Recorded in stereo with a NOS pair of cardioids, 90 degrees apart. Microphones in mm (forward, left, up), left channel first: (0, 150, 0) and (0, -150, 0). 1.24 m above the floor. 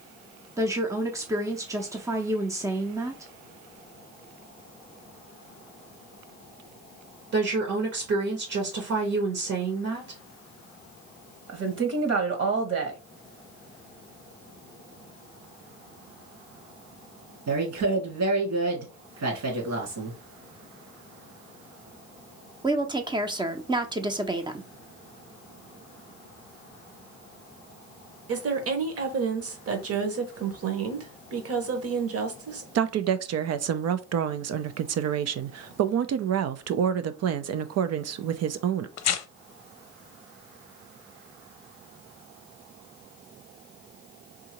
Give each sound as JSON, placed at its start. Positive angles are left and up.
{"t": 0.6, "sound": "a woman speaking", "azimuth_deg": -10, "distance_m": 0.7}
{"t": 7.3, "sound": "a woman speaking", "azimuth_deg": -60, "distance_m": 1.3}
{"t": 11.5, "sound": "a woman speaking", "azimuth_deg": -55, "distance_m": 1.4}
{"t": 17.5, "sound": "a woman speaking", "azimuth_deg": -65, "distance_m": 2.0}
{"t": 22.6, "sound": "a woman speaking", "azimuth_deg": -15, "distance_m": 0.7}
{"t": 28.3, "sound": "a woman speaking", "azimuth_deg": -55, "distance_m": 1.3}
{"t": 32.8, "sound": "a woman speaking", "azimuth_deg": -55, "distance_m": 0.6}
{"t": 39.0, "sound": "tearing paper", "azimuth_deg": 60, "distance_m": 0.6}